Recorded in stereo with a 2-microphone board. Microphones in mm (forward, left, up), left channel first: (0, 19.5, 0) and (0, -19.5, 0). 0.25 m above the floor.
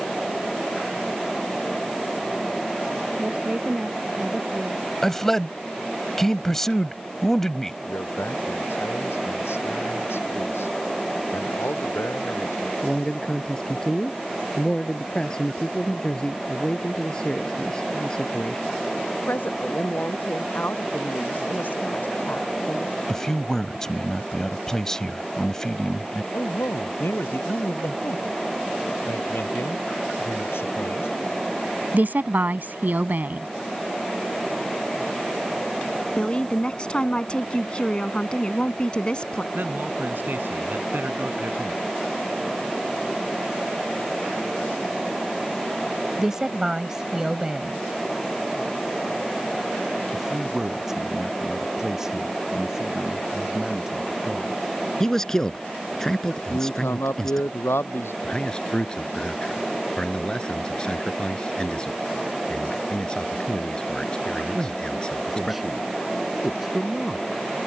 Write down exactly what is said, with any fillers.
I fled. Cain pursued, wounded me. You're back in Alice and Simon's case, and all the bare minutes. The longer the contest continued, the more did the press and the people of New Jersey awaken to the seriousness of the situation. Presently, a man came out of the news in a similar attitude. A few words may not be out of place here on the feeding. Oh, ho, they were the owner of the hut. Like Lincoln, we suppose. This advice he obeyed. Billy, the next time I take you curio hunting, it won't be to this place. Then Walter and Casey had better go to their home. This advice he obeyed. A few words may not be out of place here on the feeding of mantle. He was killed, trampled and strangled. Come up here to rob the highest fruits of the doctrine are in the lessons of sacrifice and discipline, and in its opportunities for experience and self-expression. It's the law.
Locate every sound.
3.2 s a woman speaking: 35° right (ahead or behind)
5.0 s a man speaking: 10° left (ahead or behind)
7.8 s a man speaking: 80° left
12.8 s a man speaking: 20° left (ahead or behind)
19.3 s a woman speaking: 50° left (ahead or behind)
23.1 s a man speaking: 15° left (ahead or behind)
26.3 s a man speaking: 75° left (ahead or behind)
31.9 s a woman speaking: 50° right (ahead or behind)
36.2 s a woman speaking: 25° left (ahead or behind)
39.5 s a man speaking: 55° right (ahead or behind)
46.2 s a woman speaking: 15° right (ahead or behind)
50.1 s a man speaking: 10° right (ahead or behind)
55.0 s a man speaking: 10° left (ahead or behind)
56.5 s a man speaking: 80° left
58.2 s a man speaking: 20° left (ahead or behind)
64.5 s a man speaking: 5° right (ahead or behind)